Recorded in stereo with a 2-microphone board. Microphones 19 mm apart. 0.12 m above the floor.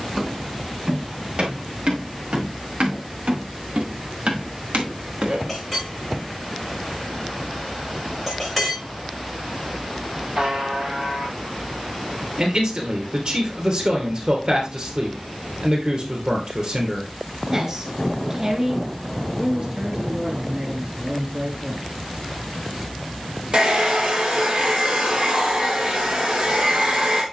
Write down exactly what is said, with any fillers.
And instantly, the chief of the scullions fell fast asleep, and the goose was burnt to a cinder. Yes. Carrie, please turn to the door for me. Waiting right there.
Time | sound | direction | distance
0.9 | footsteps | 65° right (ahead or behind) | 6 m
5.5 | a clink | 10° right (ahead or behind) | 7 m
10.3 | a buzzer | 50° right (ahead or behind) | 5 m
12.4 | a man speaking | 50° right (ahead or behind) | 2.5 m
17.5 | a woman speaking | 20° right (ahead or behind) | 1.6 m
19.3 | a man speaking | 40° right (ahead or behind) | 2 m
23.5 | a hair dryer | 55° right (ahead or behind) | 4 m